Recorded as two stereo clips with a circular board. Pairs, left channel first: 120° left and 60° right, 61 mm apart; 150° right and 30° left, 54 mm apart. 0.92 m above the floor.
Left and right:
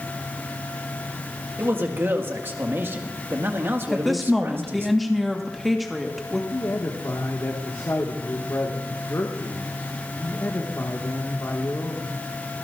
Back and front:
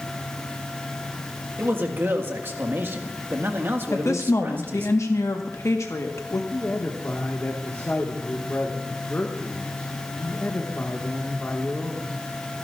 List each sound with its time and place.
1.6 s a man speaking: 10° right, 1.7 m
3.9 s a woman speaking: 150° right, 1.4 m
6.5 s a man speaking: 155° left, 1.7 m